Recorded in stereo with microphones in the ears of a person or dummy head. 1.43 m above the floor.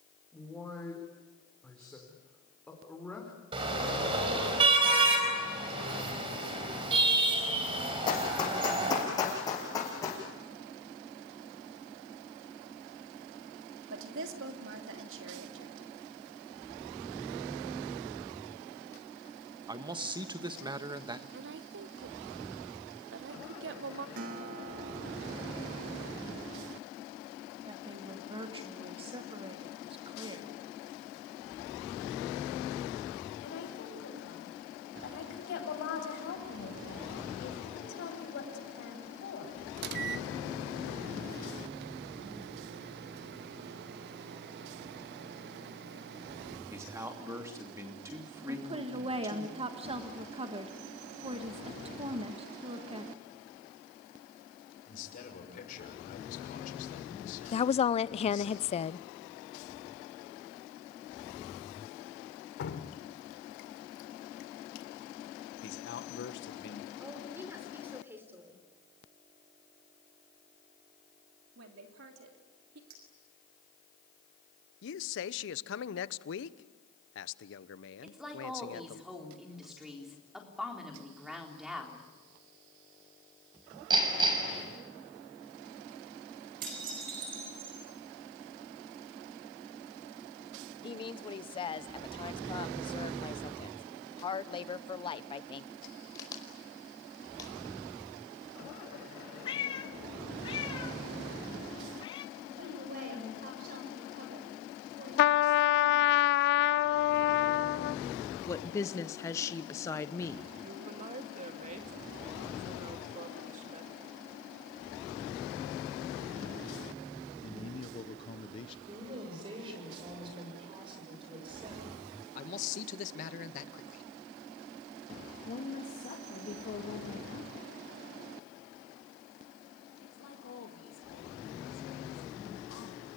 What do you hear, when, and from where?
0.3 s a man speaking: 5° left (ahead or behind), 4 m
3.5 s a car horn: 35° right (ahead or behind), 4.5 m
8.1 s running footsteps: 25° left (ahead or behind), 6 m; by 10.2 s 15° left (ahead or behind), 6.5 m
13.9 s a woman speaking: 75° right (ahead or behind), 2.5 m
19.7 s a man speaking: 25° right (ahead or behind), 1.2 m
21.3 s a woman speaking: 70° right (ahead or behind), 0.8 m
24.2 s a guitar: 60° right (ahead or behind), 1.1 m
27.6 s a woman speaking: 30° right (ahead or behind), 2 m
33.4 s a woman speaking: 70° left (ahead or behind), 7 m
39.8 s a microwave: 65° right (ahead or behind), 1.1 m
46.7 s a man speaking: 15° right (ahead or behind), 3 m
48.5 s a woman speaking: 35° right (ahead or behind), 1.7 m
54.9 s a man speaking: 50° left (ahead or behind), 6 m
57.5 s a woman speaking: 35° left (ahead or behind), 0.5 m
62.6 s dripping: 55° left (ahead or behind), 1.7 m
65.6 s a man speaking: 60° left (ahead or behind), 1.5 m
67.0 s a woman speaking: 15° right (ahead or behind), 4 m
71.5 s a woman speaking: 75° right (ahead or behind), 3 m
72.9 s a clink: 65° right (ahead or behind), 5.5 m
74.8 s a man speaking: 65° left (ahead or behind), 1.0 m
78.0 s a woman speaking: 5° right (ahead or behind), 3.5 m
83.9 s hammering: 30° right (ahead or behind), 6 m
86.6 s dishes clattering: 55° right (ahead or behind), 5.5 m
90.8 s a woman speaking: 25° left (ahead or behind), 0.9 m
96.2 s a crack: 20° left (ahead or behind), 5 m
99.5 s a cat meowing: 30° left (ahead or behind), 1.1 m
102.4 s a woman speaking: 55° right (ahead or behind), 8 m
105.2 s a trumpet: 60° left (ahead or behind), 0.5 m
108.5 s a woman speaking: 15° left (ahead or behind), 0.9 m
110.6 s a woman speaking: 45° right (ahead or behind), 2 m
117.4 s a man speaking: 30° left (ahead or behind), 0.8 m
118.9 s a woman speaking: 35° right (ahead or behind), 7 m
122.3 s a man speaking: 45° left (ahead or behind), 1.6 m
125.5 s a woman speaking: 45° left (ahead or behind), 2.5 m
130.0 s a woman speaking: 80° left, 2.5 m